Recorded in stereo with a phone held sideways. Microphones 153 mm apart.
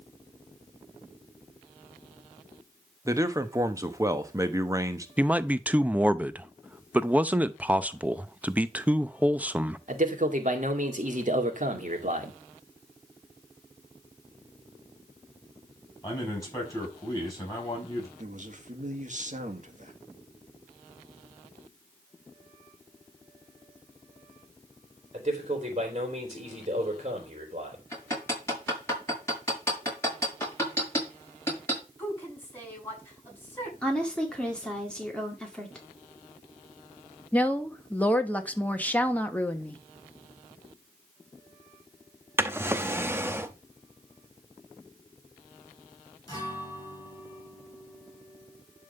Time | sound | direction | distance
3.0 | a man speaking | 20° right (ahead or behind) | 1.0 m
5.2 | a man speaking | 10° right (ahead or behind) | 0.6 m
9.9 | a man speaking | 55° right (ahead or behind) | 1.9 m
16.0 | a man speaking | 20° left (ahead or behind) | 5.5 m
18.2 | a man speaking | 55° right (ahead or behind) | 1.6 m
25.1 | a man speaking | 40° right (ahead or behind) | 3.5 m
27.9 | hammering | 15° left (ahead or behind) | 7 m
32.0 | a woman speaking | 15° left (ahead or behind) | 7 m
33.8 | a woman speaking | 5° left (ahead or behind) | 2 m
37.3 | a woman speaking | 10° left (ahead or behind) | 1.3 m
42.4 | a drawer | 15° right (ahead or behind) | 0.8 m
46.3 | a guitar | 25° left (ahead or behind) | 6 m